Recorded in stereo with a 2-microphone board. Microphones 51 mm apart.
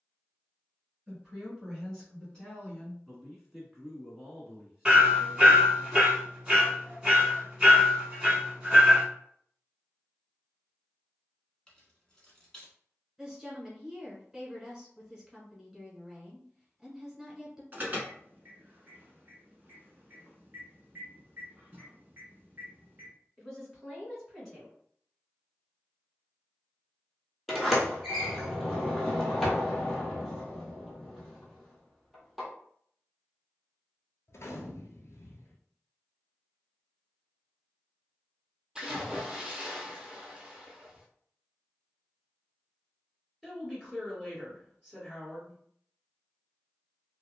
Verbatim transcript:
A Preoperahensic battalion. Belief that grew of all beliefs. This gentleman here favored us with his company during the rain, and has not yet departed. It was as plain as printing. That will be clearer later, said Howard.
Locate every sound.
1.1 s a woman speaking: 5° right (ahead or behind), 2.0 m; by 3.0 s 25° left (ahead or behind), 1.8 m
3.0 s a man speaking: 10° right (ahead or behind), 1.2 m
4.8 s hammering: 15° right (ahead or behind), 1.0 m
11.7 s keys jangling: 15° left (ahead or behind), 0.8 m
13.2 s a woman speaking: 10° right (ahead or behind), 1.3 m
17.7 s an alarm: 35° right (ahead or behind), 1.0 m
23.4 s a woman speaking: 5° left (ahead or behind), 1.7 m
27.5 s a sliding door: centre (ahead or behind), 1.0 m
34.3 s a gunshot: 65° left (ahead or behind), 0.6 m
38.8 s a splash: 15° right (ahead or behind), 0.6 m
43.4 s a woman speaking: 5° right (ahead or behind), 1.5 m